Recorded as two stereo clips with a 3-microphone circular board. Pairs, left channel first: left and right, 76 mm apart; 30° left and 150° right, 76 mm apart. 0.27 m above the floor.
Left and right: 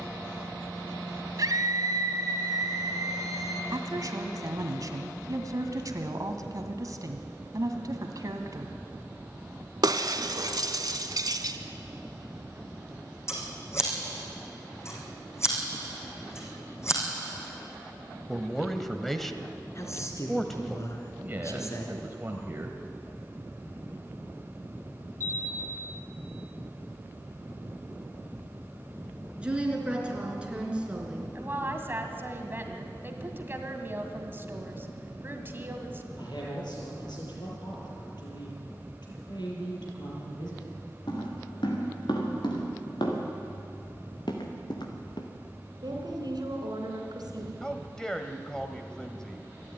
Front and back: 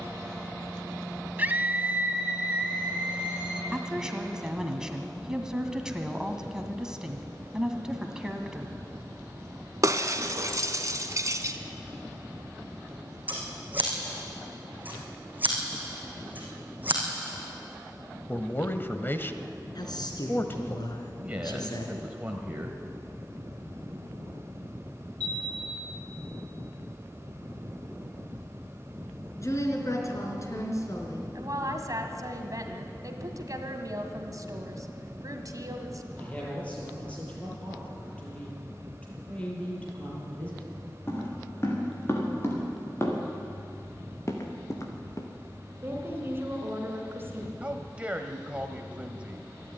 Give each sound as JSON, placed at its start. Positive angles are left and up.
{"t": 1.4, "sound": "a scream", "azimuth_deg": -90, "distance_m": 2.5}
{"t": 3.7, "sound": "a woman speaking", "azimuth_deg": -70, "distance_m": 2.0}
{"t": 9.8, "sound": "breaking glass", "azimuth_deg": -110, "distance_m": 1.1}
{"t": 13.3, "sound": "scissors", "azimuth_deg": 140, "distance_m": 4.0}
{"t": 18.3, "sound": "a man speaking", "azimuth_deg": 10, "distance_m": 1.1}
{"t": 19.8, "sound": "a man speaking", "azimuth_deg": 45, "distance_m": 3.5}
{"t": 21.2, "sound": "a man speaking", "azimuth_deg": -100, "distance_m": 1.6}
{"t": 25.2, "sound": "a chime", "azimuth_deg": -40, "distance_m": 9.5}
{"t": 29.4, "sound": "a woman speaking", "azimuth_deg": -15, "distance_m": 3.5}
{"t": 31.4, "sound": "a woman speaking", "azimuth_deg": -140, "distance_m": 2.0}
{"t": 36.2, "sound": "a man speaking", "azimuth_deg": 100, "distance_m": 7.0}
{"t": 41.1, "sound": "footsteps", "azimuth_deg": 85, "distance_m": 6.0}
{"t": 45.8, "sound": "a woman speaking", "azimuth_deg": -90, "distance_m": 3.0}
{"t": 47.6, "sound": "a man speaking", "azimuth_deg": 160, "distance_m": 1.2}